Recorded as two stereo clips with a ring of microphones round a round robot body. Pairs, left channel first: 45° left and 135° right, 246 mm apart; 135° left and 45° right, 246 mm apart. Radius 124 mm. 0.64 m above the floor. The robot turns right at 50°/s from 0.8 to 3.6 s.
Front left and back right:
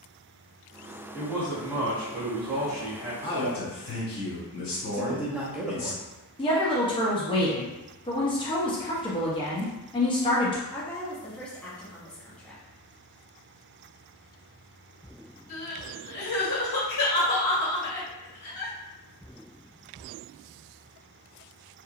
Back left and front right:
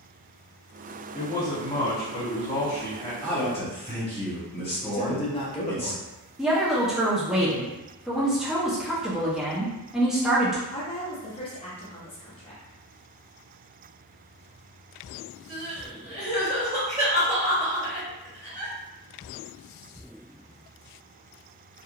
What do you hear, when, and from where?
1.1 s a man speaking: 130° left, 1.2 m; by 3.1 s 130° right, 1.2 m
3.2 s a man speaking: 50° left, 1.8 m; by 5.9 s 70° left, 1.8 m
4.9 s a man speaking: 150° left, 0.5 m
6.4 s a woman speaking: 40° left, 0.6 m
10.7 s a woman speaking: 120° left, 0.7 m
15.5 s crying: 20° left, 1.7 m